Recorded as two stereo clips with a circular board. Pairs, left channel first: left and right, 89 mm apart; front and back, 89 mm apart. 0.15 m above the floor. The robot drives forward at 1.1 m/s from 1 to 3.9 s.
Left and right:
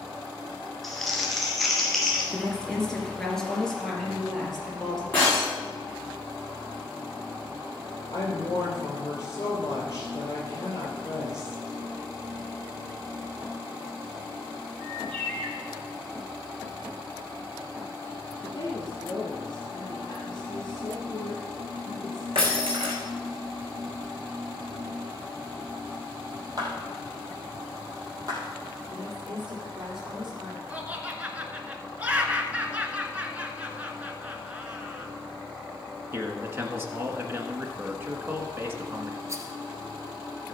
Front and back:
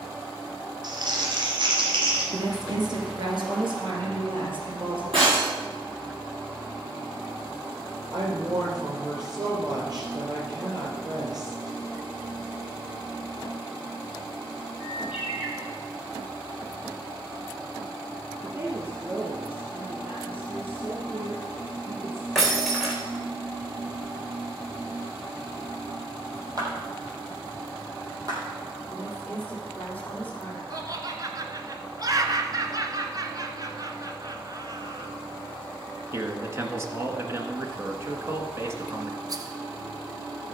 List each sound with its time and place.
0.8 s crumpling: straight behind, 2.5 m
2.3 s a woman speaking: 165° left, 2 m; by 5.0 s 175° left, 3.5 m
5.1 s breaking glass: 160° left, 5 m
8.1 s a woman speaking: 145° left, 4 m
14.8 s a bird: 105° right, 3.5 m
18.4 s a woman speaking: 120° left, 4 m
22.4 s breaking glass: 95° right, 4 m
26.6 s a clap: 135° right, 3.5 m
28.9 s a woman speaking: 75° right, 3.5 m
30.7 s laughter: 160° right, 1.6 m
36.1 s a man speaking: 140° right, 1.4 m
39.3 s a rattle: 140° right, 1.2 m